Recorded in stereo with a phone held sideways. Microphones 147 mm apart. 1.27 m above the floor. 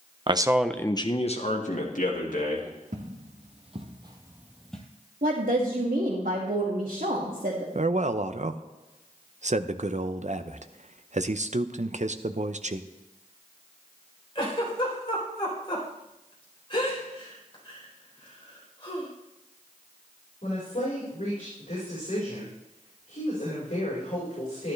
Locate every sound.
0.3 s a man speaking: 35° right (ahead or behind), 0.8 m; by 2.7 s 70° left (ahead or behind), 2.5 m
2.9 s footsteps: 60° right (ahead or behind), 2.5 m; by 4.9 s 10° left (ahead or behind), 1.6 m
5.2 s a woman speaking: 75° right (ahead or behind), 2 m
7.8 s a man speaking: 55° right (ahead or behind), 0.7 m
14.3 s a giggle: 35° left (ahead or behind), 4 m
20.4 s a woman speaking: 60° left (ahead or behind), 5 m